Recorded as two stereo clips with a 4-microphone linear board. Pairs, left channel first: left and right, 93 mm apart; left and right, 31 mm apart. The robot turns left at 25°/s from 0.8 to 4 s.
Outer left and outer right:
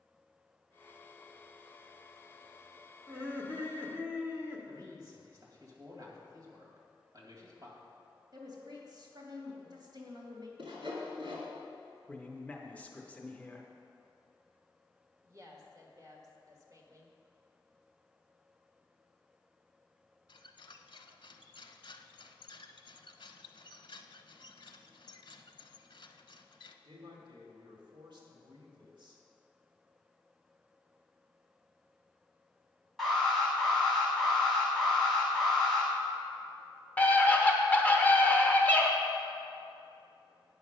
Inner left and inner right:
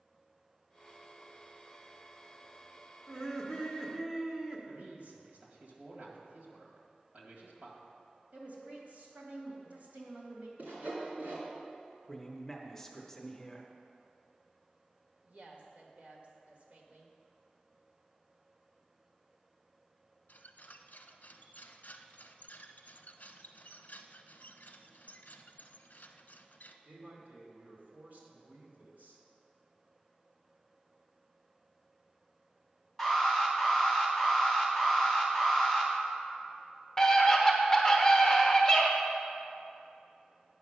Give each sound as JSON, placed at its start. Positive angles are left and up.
{"t": 3.1, "sound": "laughter", "side_deg": -20, "distance_m": 1.4}
{"t": 4.7, "sound": "a man speaking", "side_deg": -45, "distance_m": 2.0}
{"t": 8.3, "sound": "a woman speaking", "side_deg": -50, "distance_m": 2.5}
{"t": 10.6, "sound": "sawing", "side_deg": -60, "distance_m": 3.0}
{"t": 12.1, "sound": "a man speaking", "side_deg": 15, "distance_m": 0.9}
{"t": 15.2, "sound": "a woman speaking", "side_deg": -40, "distance_m": 1.3}
{"t": 20.3, "sound": "a squeak", "side_deg": 70, "distance_m": 0.6}
{"t": 26.9, "sound": "a man speaking", "side_deg": -60, "distance_m": 2.0}
{"t": 33.0, "sound": "an alarm", "side_deg": 5, "distance_m": 3.5}
{"t": 37.0, "sound": "a scream", "side_deg": 20, "distance_m": 1.0}